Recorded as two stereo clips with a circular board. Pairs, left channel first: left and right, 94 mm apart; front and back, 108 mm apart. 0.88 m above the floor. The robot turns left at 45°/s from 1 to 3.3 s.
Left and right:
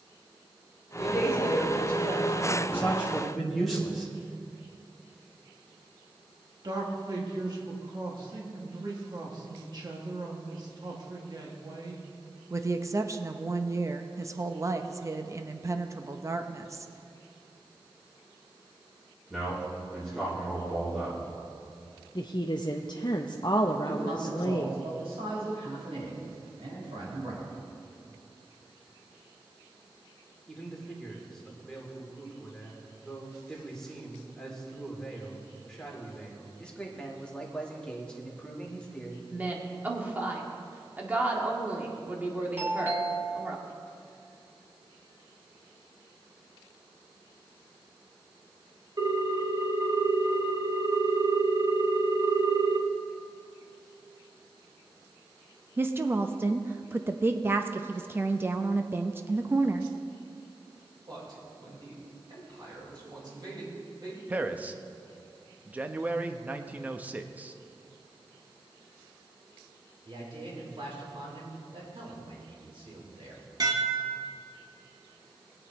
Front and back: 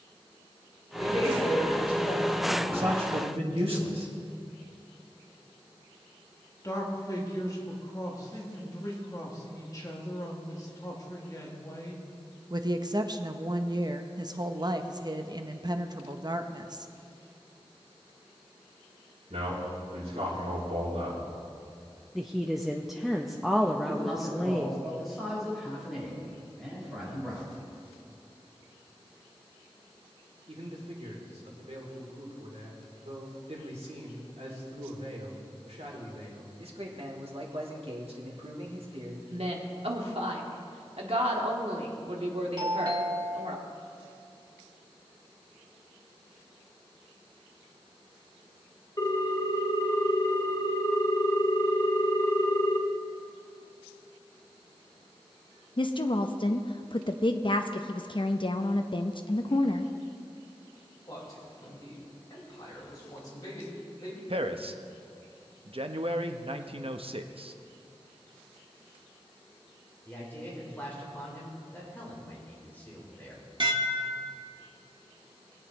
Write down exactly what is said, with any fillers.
Such would have been useless. Dark figures were crossing and recrossing each other on this tawdry gangway. With the exception of one year, his whole life is hid in impenetrable darkness. Now, please stop and I'll fall down. The heat is intense all around this lane. The size of half an egg, and bright and brown. Even the figures of baleful group were there, though dimly seen, as through a veil, a shadowy veil. This great man was likewise engaged in improving his theory. Then, oh fie, a god only would be worthy of her. Or Mister Ralston put the big basket he was carrying down on a bench in the corner. But when the Empire was once invaded, they... Paris, January nineteen oh six. The idea had flashed upon him that Helen might be concealed there.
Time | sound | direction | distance
0.9 | a woman speaking | straight ahead | 5 m
2.7 | a man speaking | 155° right | 1.6 m
6.6 | a man speaking | 55° right | 1.8 m
12.5 | a woman speaking | 140° right | 0.6 m
19.3 | a man speaking | 165° right | 3 m
22.1 | a woman speaking | 90° left | 0.5 m
23.8 | a man speaking | 90° right | 5 m
30.5 | a man speaking | 175° left | 2.5 m
36.6 | a man speaking | 165° left | 1.9 m
39.3 | a woman speaking | 160° right | 1.7 m
42.6 | a doorbell | 150° right | 2.0 m
49.0 | a ringtone | 55° right | 1.3 m
55.8 | a woman speaking | 25° right | 0.5 m
61.1 | a man speaking | 50° right | 4.5 m
64.3 | a man speaking | 160° right | 0.7 m
70.0 | a man speaking | 70° right | 3.5 m
73.6 | dishes clattering | 140° right | 1.1 m